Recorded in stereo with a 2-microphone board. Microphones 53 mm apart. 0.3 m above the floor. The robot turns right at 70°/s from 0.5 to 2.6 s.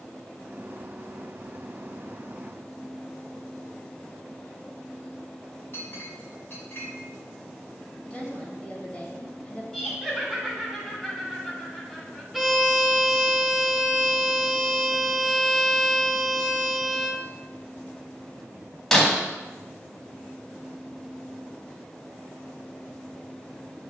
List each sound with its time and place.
5.7 s a clink: 50° left (ahead or behind), 1.5 m
8.1 s a woman speaking: 25° left (ahead or behind), 1.4 m
9.7 s laughter: 5° left (ahead or behind), 1.6 m
12.3 s a violin: 5° right (ahead or behind), 0.6 m
18.9 s breaking glass: 10° left (ahead or behind), 1.1 m